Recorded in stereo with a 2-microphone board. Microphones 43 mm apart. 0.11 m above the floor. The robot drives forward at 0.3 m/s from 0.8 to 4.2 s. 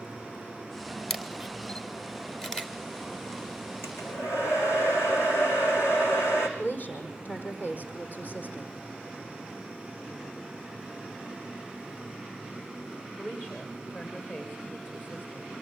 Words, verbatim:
Alicia turned her face towards her sister. Alicia turned her face towards her sister.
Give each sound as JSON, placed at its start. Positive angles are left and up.
{"t": 1.1, "sound": "a camera shutter", "side_deg": 10, "distance_m": 2.0}
{"t": 3.8, "sound": "a hair dryer", "side_deg": 80, "distance_m": 5.0}
{"t": 6.6, "sound": "a woman speaking", "side_deg": 50, "distance_m": 5.0}
{"t": 13.2, "sound": "a woman speaking", "side_deg": 45, "distance_m": 9.5}